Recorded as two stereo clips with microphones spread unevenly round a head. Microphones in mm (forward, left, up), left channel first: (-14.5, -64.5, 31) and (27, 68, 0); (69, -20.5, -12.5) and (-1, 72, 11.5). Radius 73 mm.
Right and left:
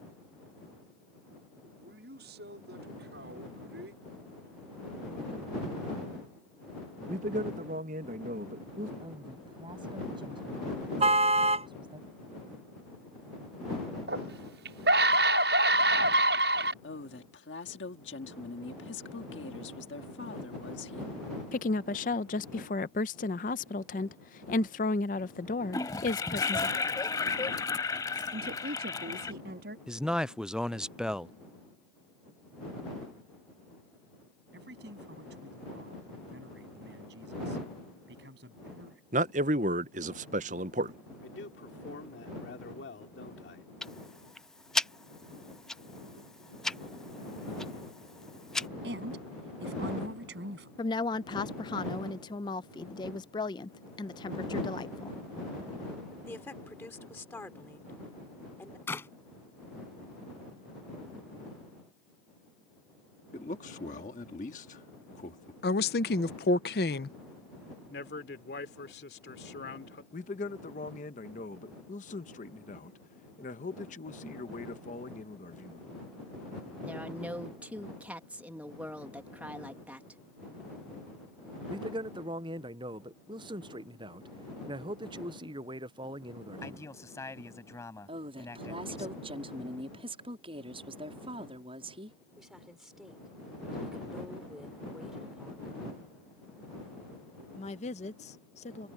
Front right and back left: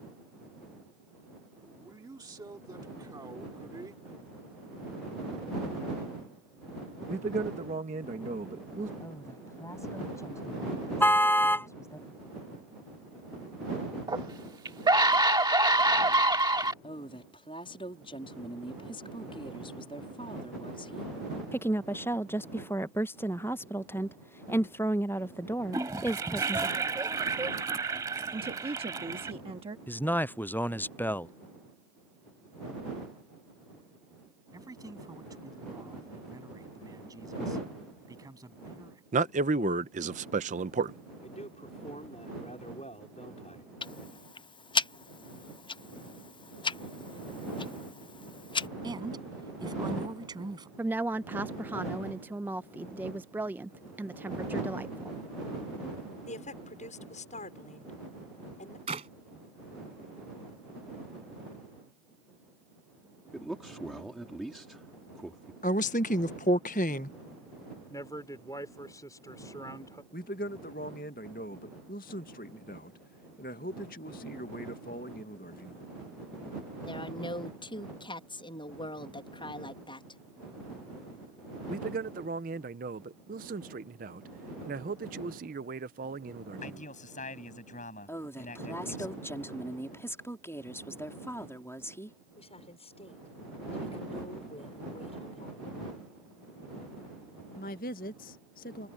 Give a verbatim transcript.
Will you sell that cow, Goody? We've begun at the wrong end, I know, but... Who's owned the classical gentleman? Oh, that placid old gentleman in the Episcopal gaiters was their father, was he? Picking up a shell just before it bursts in a hospital tent and throwing it out of the door is presence of... Into each of these he entered. His knife was on his belt. Everything for which we love and venerate the man Jesus becomes a bigger... Not every word is of special importance. I do perform that rather well, don't I? And if on your return you... From now on, past Prahano and into Amalfi, the day was brilliant and the temperature delightful. The effect produced was startling. It looks swell, at least, quoth. I was thinking of poor Cain. Never did wife or sister surround her. We've begun at the wrong end, I know, but we'll soon straighten it out, and I hope that you will see your way to falling in with our view. There are no two cats in the world that cry like that. We've begun at the wrong end, I know, but we'll soon straighten it out, and I hope that you will see your way to falling in with our... Ideal society is a drama. Oh, that placid old gentleman in the Episcopal gaiters was their father, was he? Who sat in state, with a low wind waited upon him. My visits, said Lord.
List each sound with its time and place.
1.6 s a man speaking: 70° left
7.1 s a man speaking: 105° left
9.0 s a woman speaking: 15° left
11.0 s a car horn: 20° left
14.1 s a scream: 75° left
16.8 s a woman speaking: 110° right
21.5 s a woman speaking: 135° right
25.7 s a toilet flushing: 170° right
28.3 s a woman speaking: 90° left
29.9 s a man speaking: straight ahead
34.5 s a man speaking: 70° left
39.1 s a man speaking: 110° left
41.2 s a man speaking: 105° right
43.8 s ticking: 15° right
48.8 s a woman speaking: 75° left
50.8 s a woman speaking: 160° right
56.3 s a woman speaking: 35° right
58.9 s a clap: straight behind
63.3 s a man speaking: 145° right
65.6 s a woman speaking: 100° right
67.9 s a man speaking: 125° right
70.1 s a man speaking: 70° right
76.9 s a woman speaking: 5° right
81.7 s a man speaking: 130° left
86.6 s a man speaking: 40° right
88.1 s a woman speaking: 20° left
92.4 s a woman speaking: 15° right
97.5 s a woman speaking: 65° right